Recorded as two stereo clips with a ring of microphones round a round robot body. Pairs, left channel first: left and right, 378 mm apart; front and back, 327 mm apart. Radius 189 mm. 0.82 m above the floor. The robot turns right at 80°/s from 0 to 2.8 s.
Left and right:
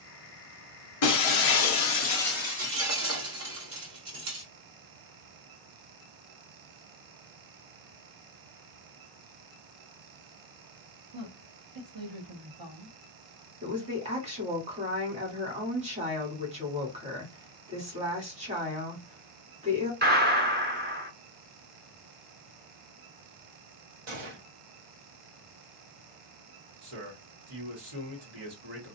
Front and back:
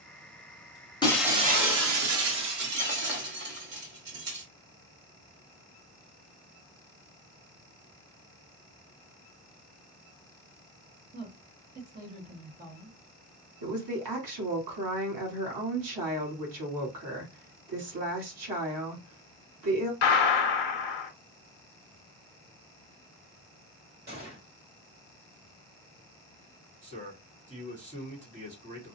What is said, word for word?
It was the actual crying of her own child which awoke her. This last child, the ill... Sir, do you assume me to be as great a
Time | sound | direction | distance
1.0 | breaking glass | 75° left | 1.3 m
11.1 | a woman speaking | 115° right | 1.5 m
13.6 | a woman speaking | 160° right | 1.7 m
20.0 | a gunshot | 25° right | 0.8 m
24.1 | a gunshot | 115° right | 0.8 m
26.8 | a man speaking | 110° right | 1.3 m